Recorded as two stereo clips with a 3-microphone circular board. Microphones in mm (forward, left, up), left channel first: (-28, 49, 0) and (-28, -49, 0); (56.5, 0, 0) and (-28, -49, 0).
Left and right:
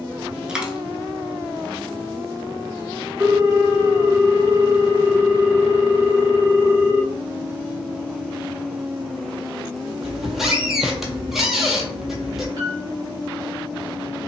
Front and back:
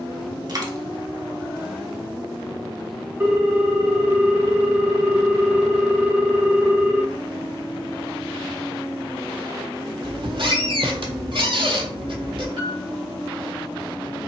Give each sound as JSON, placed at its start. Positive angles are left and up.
{"t": 0.5, "sound": "a dropped coin", "azimuth_deg": -170, "distance_m": 0.6}
{"t": 3.2, "sound": "a ringtone", "azimuth_deg": -105, "distance_m": 0.6}
{"t": 10.0, "sound": "a squeak", "azimuth_deg": -175, "distance_m": 0.6}
{"t": 12.6, "sound": "a piano", "azimuth_deg": -125, "distance_m": 1.0}